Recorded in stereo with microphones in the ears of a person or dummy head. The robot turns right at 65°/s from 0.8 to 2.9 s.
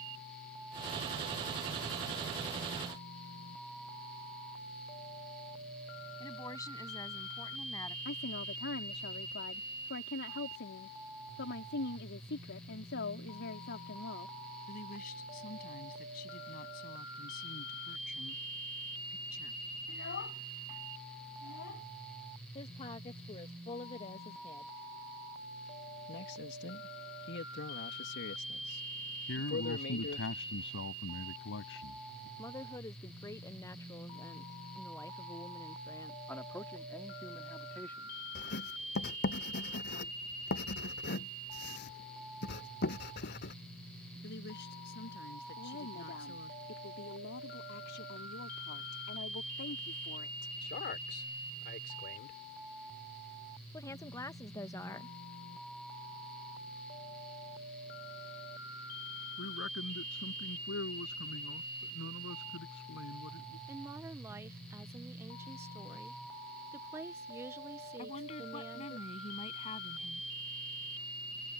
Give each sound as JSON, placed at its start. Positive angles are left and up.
{"t": 6.2, "sound": "a woman speaking", "side_deg": 20}
{"t": 8.1, "sound": "a woman speaking", "side_deg": 60}
{"t": 14.7, "sound": "a woman speaking", "side_deg": 50}
{"t": 19.9, "sound": "a child speaking", "side_deg": 55}
{"t": 22.6, "sound": "a woman speaking", "side_deg": 35}
{"t": 26.1, "sound": "a man speaking", "side_deg": 60}
{"t": 29.3, "sound": "a man speaking", "side_deg": 75}
{"t": 32.4, "sound": "a woman speaking", "side_deg": 15}
{"t": 36.3, "sound": "a man speaking", "side_deg": 10}
{"t": 38.4, "sound": "writing", "side_deg": 60}
{"t": 44.2, "sound": "a woman speaking", "side_deg": 65}
{"t": 45.6, "sound": "a woman speaking", "side_deg": 55}
{"t": 50.6, "sound": "a man speaking", "side_deg": 55}
{"t": 53.7, "sound": "a woman speaking", "side_deg": 15}
{"t": 59.4, "sound": "a man speaking", "side_deg": 70}
{"t": 63.7, "sound": "a woman speaking", "side_deg": -15}
{"t": 68.0, "sound": "a woman speaking", "side_deg": 35}